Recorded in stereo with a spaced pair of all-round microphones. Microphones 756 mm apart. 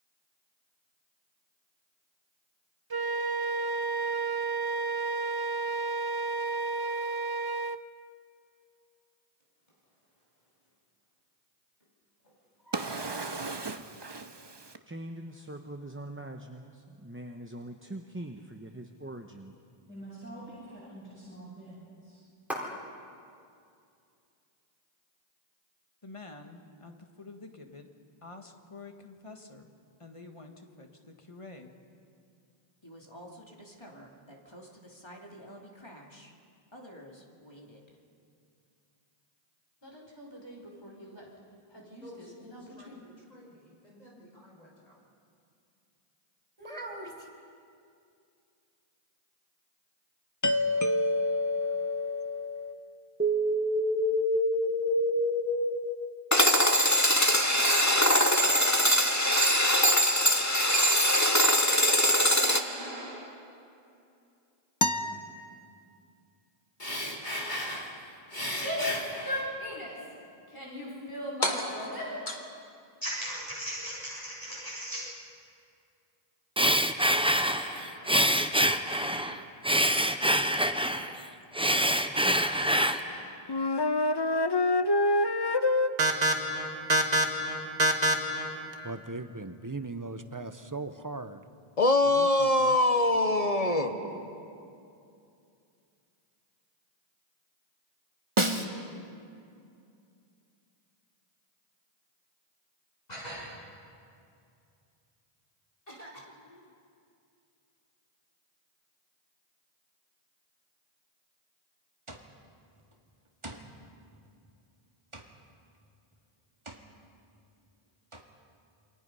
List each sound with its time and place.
2.9 s a flute: 35° right (ahead or behind), 0.5 m
9.4 s a drawer: 75° left (ahead or behind), 6 m
12.7 s a drawer: 35° right (ahead or behind), 0.8 m
14.9 s a man speaking: 15° right (ahead or behind), 0.8 m
19.9 s a woman speaking: 15° left (ahead or behind), 8.5 m
22.5 s a clap: centre (ahead or behind), 4 m
26.0 s a woman speaking: 45° left (ahead or behind), 1.7 m
32.8 s a woman speaking: 35° left (ahead or behind), 2.5 m
39.8 s a woman speaking: 35° left (ahead or behind), 5.5 m
42.0 s a woman speaking: 65° left (ahead or behind), 6 m
46.6 s a child speaking: 55° right (ahead or behind), 3 m
50.4 s a doorbell: 25° left (ahead or behind), 1.0 m
53.2 s an alarm: 15° right (ahead or behind), 2 m
56.3 s hammering: 25° left (ahead or behind), 1.0 m
64.8 s a guitar: 25° left (ahead or behind), 0.8 m
66.8 s breathing: 85° left, 3 m
68.6 s a shout: 30° left (ahead or behind), 5.5 m
71.4 s hammering: 80° left, 2.0 m
73.0 s scissors: 30° left (ahead or behind), 7.5 m
76.6 s breathing: 10° right (ahead or behind), 0.6 m
83.5 s a flute: 35° left (ahead or behind), 0.5 m
86.0 s an alarm: 60° right (ahead or behind), 1.8 m
88.8 s a man speaking: 25° right (ahead or behind), 0.9 m
91.8 s a shout: 55° left (ahead or behind), 1.0 m
98.4 s a snare drum: 40° right (ahead or behind), 1.1 m
103.1 s dishes clattering: 65° left (ahead or behind), 8.5 m
105.9 s a cough: 55° left (ahead or behind), 4 m
112.1 s an alarm clock: 40° right (ahead or behind), 1.8 m